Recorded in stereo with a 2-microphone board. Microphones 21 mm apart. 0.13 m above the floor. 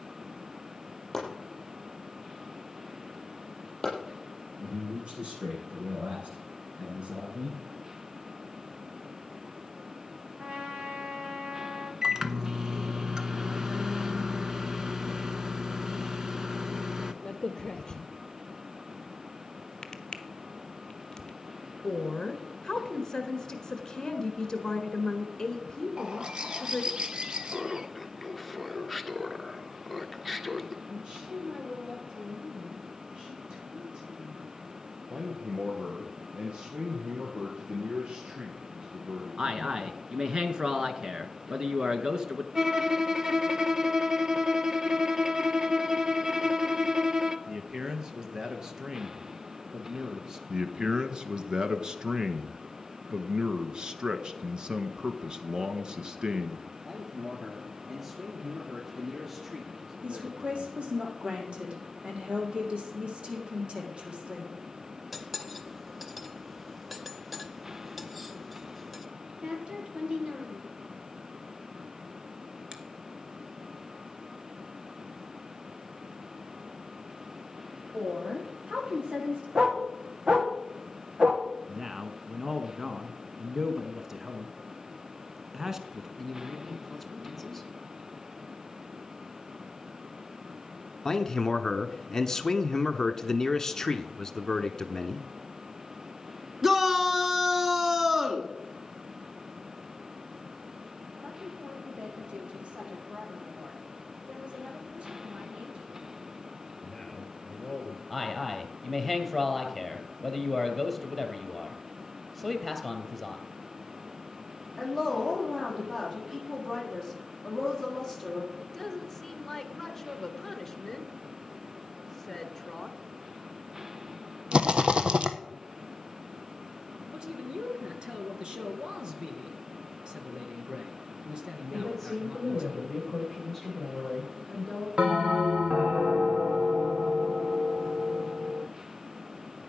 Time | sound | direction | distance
1.1 | chopping | 20° left (ahead or behind) | 7.5 m
4.6 | a man speaking | 70° right (ahead or behind) | 8.5 m
10.4 | a trumpet | 65° right (ahead or behind) | 2 m
12.0 | a microwave | 30° right (ahead or behind) | 1.1 m
17.2 | a crack | 35° left (ahead or behind) | 1.3 m
21.8 | a woman speaking | 25° left (ahead or behind) | 1.5 m
26.0 | a bird | 45° right (ahead or behind) | 1.2 m
27.5 | laughter | centre (ahead or behind) | 1.5 m
30.9 | a woman speaking | 50° right (ahead or behind) | 9 m
35.1 | a man speaking | 60° right (ahead or behind) | 2.5 m
39.4 | a man speaking | 40° right (ahead or behind) | 1.3 m
42.5 | a violin | 30° right (ahead or behind) | 0.7 m
47.5 | a man speaking | 35° right (ahead or behind) | 2 m
50.5 | a man speaking | 45° right (ahead or behind) | 1.5 m
56.9 | a man speaking | 15° right (ahead or behind) | 2 m
60.0 | a woman speaking | 65° right (ahead or behind) | 5.5 m
65.1 | cutlery clinking | 5° right (ahead or behind) | 1.1 m
69.4 | a woman speaking | 55° right (ahead or behind) | 4 m
72.7 | a finger snap | 40° right (ahead or behind) | 2 m
77.9 | a woman speaking | 75° right (ahead or behind) | 5 m
79.5 | a dog barking | 55° right (ahead or behind) | 3 m
81.7 | a man speaking | 20° right (ahead or behind) | 1.1 m
86.2 | a man speaking | 5° left (ahead or behind) | 1.8 m
91.0 | a man speaking | 25° left (ahead or behind) | 1.1 m
96.6 | a shout | 15° right (ahead or behind) | 1.9 m
101.2 | a woman speaking | 75° right (ahead or behind) | 6 m
106.8 | a man speaking | 10° left (ahead or behind) | 2.5 m
108.1 | a man speaking | centre (ahead or behind) | 2.5 m
114.8 | a woman speaking | 10° right (ahead or behind) | 5 m
118.6 | a woman speaking | 10° left (ahead or behind) | 1.6 m
124.5 | a rattle | 60° right (ahead or behind) | 1.0 m
127.1 | a man speaking | 45° right (ahead or behind) | 2 m
131.7 | a woman speaking | centre (ahead or behind) | 9.5 m
135.0 | a bell | 70° right (ahead or behind) | 2 m